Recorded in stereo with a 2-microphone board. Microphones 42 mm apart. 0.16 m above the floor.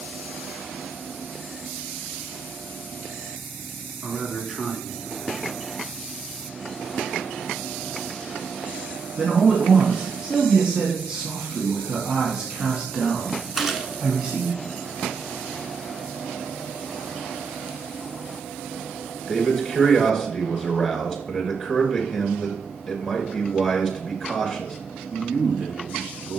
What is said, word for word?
Or rather trying. Then all at once, Sylvia said softly with her eyes cast down, "I receive." David's curiosity was aroused, but it occurred to him that it might be wise to be cautious. He knew that if he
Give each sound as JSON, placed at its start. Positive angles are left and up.
{"t": 4.0, "sound": "a man speaking", "side_deg": -15, "distance_m": 1.8}
{"t": 9.2, "sound": "a man speaking", "side_deg": -30, "distance_m": 1.7}
{"t": 13.6, "sound": "a gunshot", "side_deg": -10, "distance_m": 1.0}
{"t": 19.3, "sound": "a man speaking", "side_deg": -5, "distance_m": 2.5}
{"t": 25.1, "sound": "a man speaking", "side_deg": -45, "distance_m": 2.5}